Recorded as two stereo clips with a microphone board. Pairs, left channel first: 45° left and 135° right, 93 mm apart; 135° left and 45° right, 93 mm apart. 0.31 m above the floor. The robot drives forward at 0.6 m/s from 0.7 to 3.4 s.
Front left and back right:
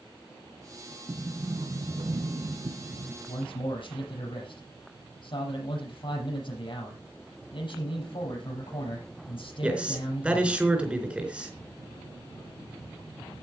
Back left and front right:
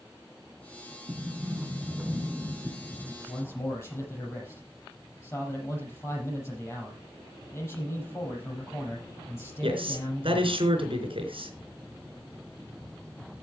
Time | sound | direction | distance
1.1 | a sliding door | 105° right | 1.3 m
3.3 | a man speaking | 75° left | 8 m
9.6 | a man speaking | 60° right | 3.5 m